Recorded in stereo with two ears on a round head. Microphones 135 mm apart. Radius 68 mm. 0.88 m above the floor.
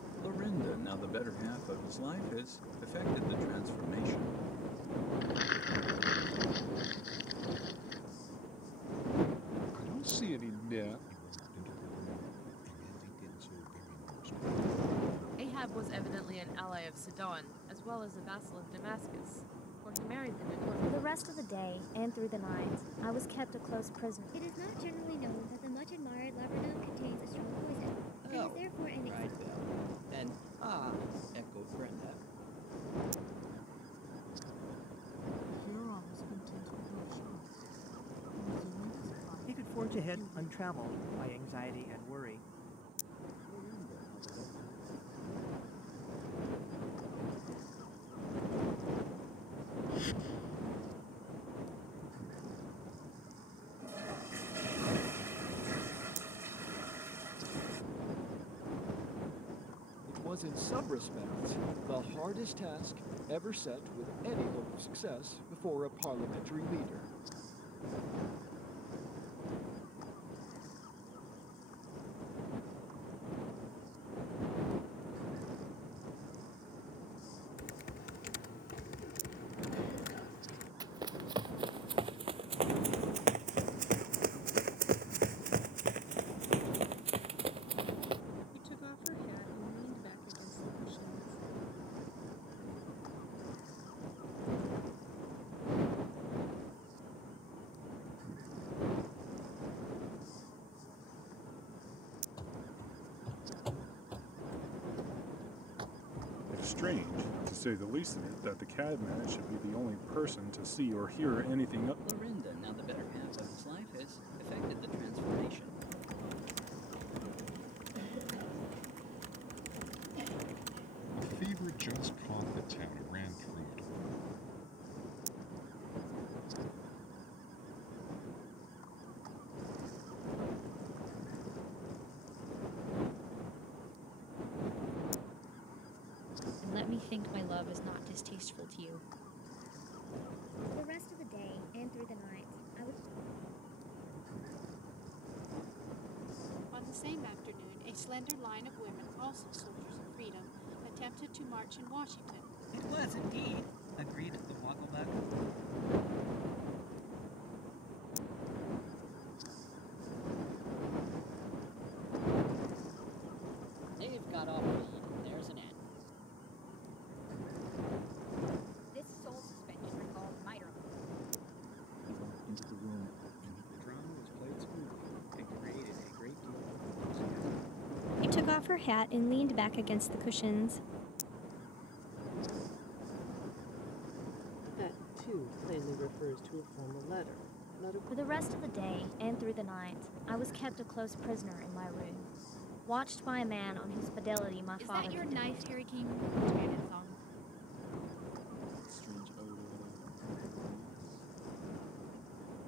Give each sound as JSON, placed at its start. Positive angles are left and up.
{"t": 0.2, "sound": "a man speaking", "side_deg": 20}
{"t": 5.2, "sound": "crumpling", "side_deg": 85}
{"t": 9.7, "sound": "a man speaking", "side_deg": 10}
{"t": 11.1, "sound": "a man speaking", "side_deg": 75}
{"t": 15.4, "sound": "a woman speaking", "side_deg": -5}
{"t": 20.9, "sound": "a woman speaking", "side_deg": 20}
{"t": 24.3, "sound": "a woman speaking", "side_deg": 75}
{"t": 28.2, "sound": "a woman speaking", "side_deg": -45}
{"t": 35.5, "sound": "a woman speaking", "side_deg": 25}
{"t": 39.5, "sound": "a man speaking", "side_deg": 15}
{"t": 43.5, "sound": "a man speaking", "side_deg": 30}
{"t": 49.9, "sound": "a whoosh", "side_deg": 60}
{"t": 53.8, "sound": "a toilet flushing", "side_deg": -20}
{"t": 60.1, "sound": "a man speaking", "side_deg": -10}
{"t": 77.6, "sound": "typing on a keyboard", "side_deg": 65}
{"t": 80.8, "sound": "running footsteps", "side_deg": -30}
{"t": 88.5, "sound": "a woman speaking", "side_deg": 35}
{"t": 102.4, "sound": "running footsteps", "side_deg": 30}
{"t": 106.5, "sound": "a man speaking", "side_deg": -20}
{"t": 112.0, "sound": "a man speaking", "side_deg": -50}
{"t": 115.8, "sound": "typing on a keyboard", "side_deg": -55}
{"t": 121.2, "sound": "a man speaking", "side_deg": 65}
{"t": 136.6, "sound": "a woman speaking", "side_deg": -45}
{"t": 140.7, "sound": "a woman speaking", "side_deg": 60}
{"t": 146.7, "sound": "a woman speaking", "side_deg": -40}
{"t": 152.7, "sound": "a man speaking", "side_deg": 85}
{"t": 164.0, "sound": "a man speaking", "side_deg": -40}
{"t": 168.9, "sound": "a woman speaking", "side_deg": 10}
{"t": 172.1, "sound": "a man speaking", "side_deg": -45}
{"t": 173.7, "sound": "a man speaking", "side_deg": 75}
{"t": 178.2, "sound": "a woman speaking", "side_deg": 40}
{"t": 184.8, "sound": "a woman speaking", "side_deg": 60}
{"t": 188.1, "sound": "a woman speaking", "side_deg": 5}
{"t": 194.8, "sound": "a woman speaking", "side_deg": -55}
{"t": 198.9, "sound": "a man speaking", "side_deg": -35}